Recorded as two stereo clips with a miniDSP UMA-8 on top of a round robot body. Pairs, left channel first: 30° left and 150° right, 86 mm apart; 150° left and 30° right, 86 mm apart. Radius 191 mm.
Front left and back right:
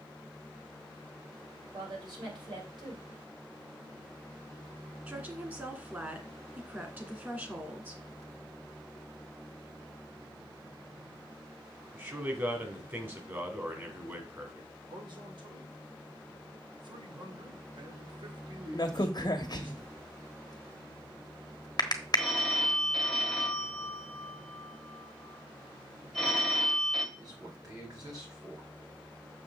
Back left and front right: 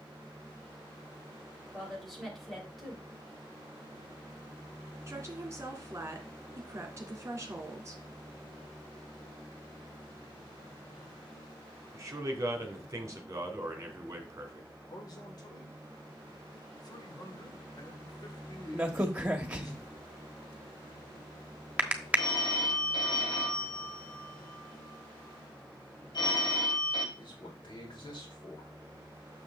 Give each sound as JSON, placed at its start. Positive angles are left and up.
{"t": 1.7, "sound": "a woman speaking", "azimuth_deg": -120, "distance_m": 4.0}
{"t": 5.1, "sound": "a woman speaking", "azimuth_deg": -85, "distance_m": 2.5}
{"t": 11.9, "sound": "a man speaking", "azimuth_deg": -85, "distance_m": 2.0}
{"t": 14.9, "sound": "a man speaking", "azimuth_deg": -170, "distance_m": 2.0}
{"t": 18.7, "sound": "a crack", "azimuth_deg": 45, "distance_m": 1.4}
{"t": 22.1, "sound": "a phone ringing", "azimuth_deg": 120, "distance_m": 1.7}
{"t": 27.1, "sound": "a man speaking", "azimuth_deg": 165, "distance_m": 4.5}